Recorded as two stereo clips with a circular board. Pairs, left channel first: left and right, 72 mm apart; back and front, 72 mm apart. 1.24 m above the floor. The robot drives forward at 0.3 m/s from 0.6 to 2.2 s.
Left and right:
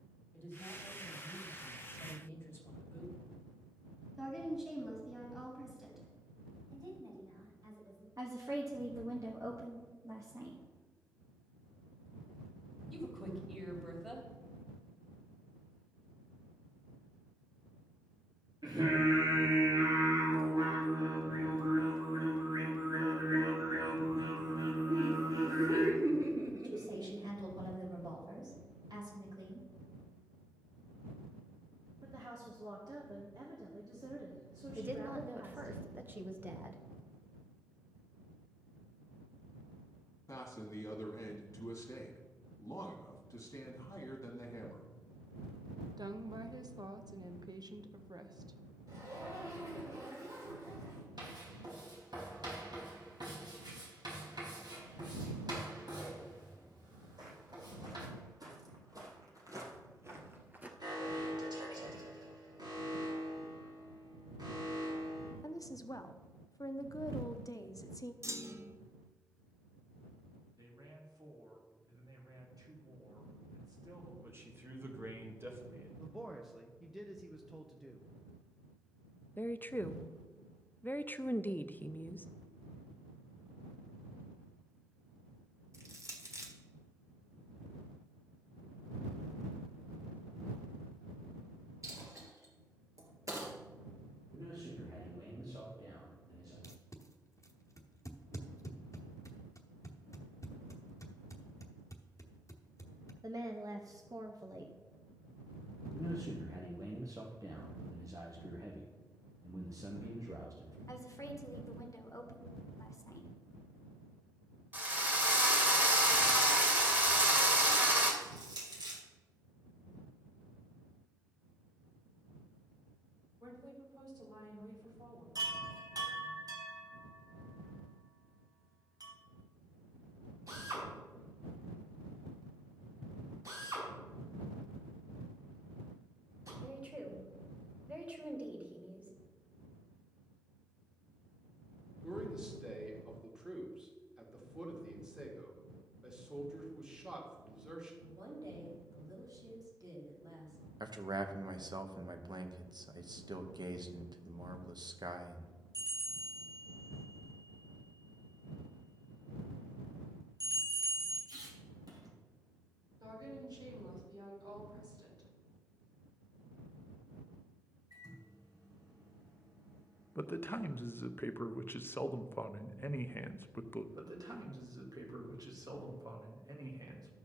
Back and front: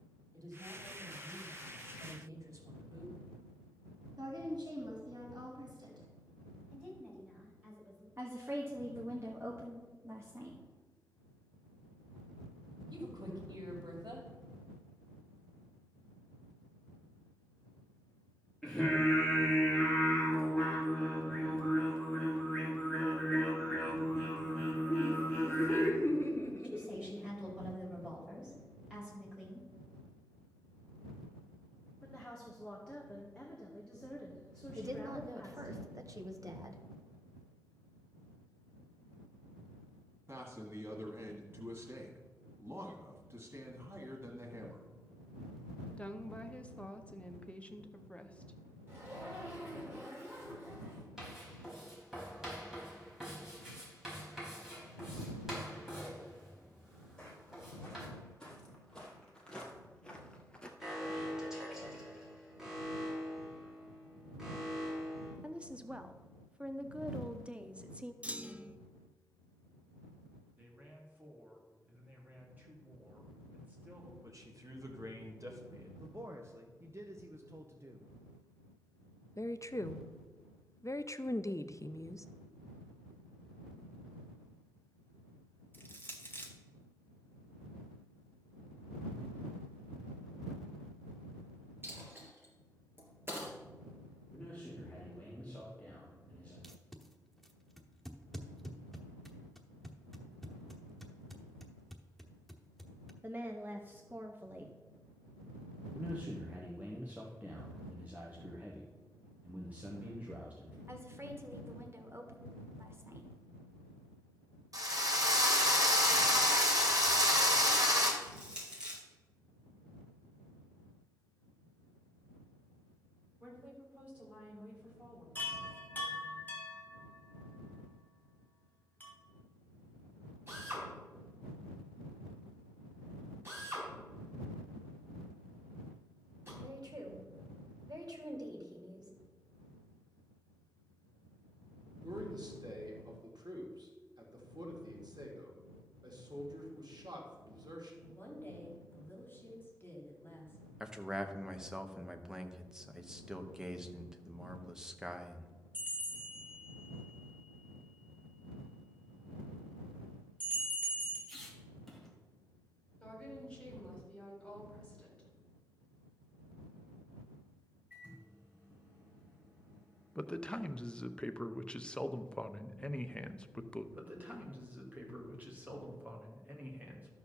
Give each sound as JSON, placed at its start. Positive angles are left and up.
{"t": 0.3, "sound": "a woman speaking", "azimuth_deg": 25, "distance_m": 2.5}
{"t": 4.2, "sound": "a woman speaking", "azimuth_deg": -5, "distance_m": 2.5}
{"t": 6.7, "sound": "a woman speaking", "azimuth_deg": -75, "distance_m": 5.5}
{"t": 8.2, "sound": "a woman speaking", "azimuth_deg": -50, "distance_m": 1.2}
{"t": 12.9, "sound": "a woman speaking", "azimuth_deg": 0, "distance_m": 2.0}
{"t": 18.6, "sound": "singing", "azimuth_deg": -95, "distance_m": 3.0}
{"t": 24.9, "sound": "laughter", "azimuth_deg": -130, "distance_m": 2.0}
{"t": 26.6, "sound": "a woman speaking", "azimuth_deg": -80, "distance_m": 5.0}
{"t": 32.0, "sound": "a woman speaking", "azimuth_deg": -100, "distance_m": 1.6}
{"t": 34.8, "sound": "a woman speaking", "azimuth_deg": -30, "distance_m": 1.2}
{"t": 40.3, "sound": "a man speaking", "azimuth_deg": 55, "distance_m": 1.6}
{"t": 46.0, "sound": "a woman speaking", "azimuth_deg": -110, "distance_m": 0.7}
{"t": 48.9, "sound": "a zipper", "azimuth_deg": -60, "distance_m": 4.0}
{"t": 51.2, "sound": "writing", "azimuth_deg": -85, "distance_m": 4.0}
{"t": 57.2, "sound": "footsteps", "azimuth_deg": -100, "distance_m": 4.0}
{"t": 60.8, "sound": "an alarm", "azimuth_deg": -85, "distance_m": 2.5}
{"t": 65.4, "sound": "a woman speaking", "azimuth_deg": 70, "distance_m": 0.8}
{"t": 68.2, "sound": "a clunk", "azimuth_deg": -65, "distance_m": 0.6}
{"t": 70.6, "sound": "a man speaking", "azimuth_deg": -65, "distance_m": 3.0}
{"t": 74.2, "sound": "a man speaking", "azimuth_deg": -35, "distance_m": 1.7}
{"t": 76.0, "sound": "a man speaking", "azimuth_deg": -5, "distance_m": 0.7}
{"t": 79.4, "sound": "a woman speaking", "azimuth_deg": 150, "distance_m": 0.5}
{"t": 85.7, "sound": "crushing", "azimuth_deg": -125, "distance_m": 1.4}
{"t": 91.8, "sound": "a dropped coin", "azimuth_deg": -55, "distance_m": 3.0}
{"t": 94.3, "sound": "a man speaking", "azimuth_deg": -105, "distance_m": 3.0}
{"t": 96.6, "sound": "tape being pulled", "azimuth_deg": 90, "distance_m": 1.0}
{"t": 103.2, "sound": "a woman speaking", "azimuth_deg": -60, "distance_m": 0.7}
{"t": 105.9, "sound": "a man speaking", "azimuth_deg": -65, "distance_m": 1.1}
{"t": 110.9, "sound": "a woman speaking", "azimuth_deg": 50, "distance_m": 1.3}
{"t": 114.7, "sound": "a drill", "azimuth_deg": -30, "distance_m": 2.5}
{"t": 118.2, "sound": "crushing", "azimuth_deg": -75, "distance_m": 4.0}
{"t": 123.4, "sound": "a woman speaking", "azimuth_deg": -70, "distance_m": 4.0}
{"t": 125.3, "sound": "a chime", "azimuth_deg": -115, "distance_m": 3.0}
{"t": 130.5, "sound": "a drill", "azimuth_deg": -55, "distance_m": 4.0}
{"t": 136.6, "sound": "a woman speaking", "azimuth_deg": -20, "distance_m": 2.5}
{"t": 142.0, "sound": "a man speaking", "azimuth_deg": -10, "distance_m": 2.0}
{"t": 148.0, "sound": "a woman speaking", "azimuth_deg": -120, "distance_m": 2.5}
{"t": 150.8, "sound": "a man speaking", "azimuth_deg": -80, "distance_m": 1.0}
{"t": 155.7, "sound": "a bell", "azimuth_deg": -65, "distance_m": 4.0}
{"t": 161.3, "sound": "a squeak", "azimuth_deg": -95, "distance_m": 2.0}
{"t": 163.0, "sound": "a woman speaking", "azimuth_deg": -100, "distance_m": 4.0}
{"t": 167.9, "sound": "a microwave", "azimuth_deg": -70, "distance_m": 3.5}
{"t": 170.2, "sound": "a man speaking", "azimuth_deg": 115, "distance_m": 0.5}
{"t": 173.9, "sound": "a man speaking", "azimuth_deg": -65, "distance_m": 2.0}